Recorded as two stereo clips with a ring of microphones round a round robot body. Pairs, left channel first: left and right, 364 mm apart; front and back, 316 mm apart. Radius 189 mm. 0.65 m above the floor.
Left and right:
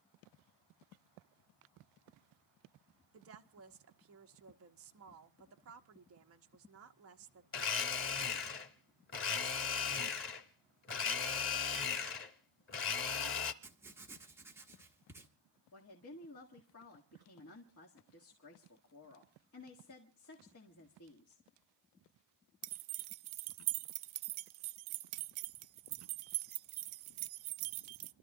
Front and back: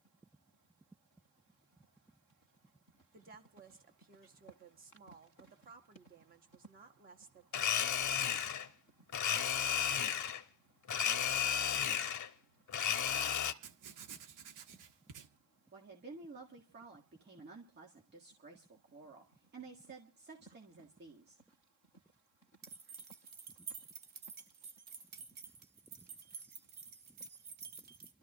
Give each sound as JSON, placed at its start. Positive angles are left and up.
{"t": 3.1, "sound": "a woman speaking", "azimuth_deg": -125, "distance_m": 1.0}
{"t": 7.5, "sound": "a blender", "azimuth_deg": 30, "distance_m": 0.9}
{"t": 13.6, "sound": "writing", "azimuth_deg": -175, "distance_m": 1.5}
{"t": 15.7, "sound": "a woman speaking", "azimuth_deg": 130, "distance_m": 1.7}
{"t": 22.6, "sound": "keys jangling", "azimuth_deg": -115, "distance_m": 0.5}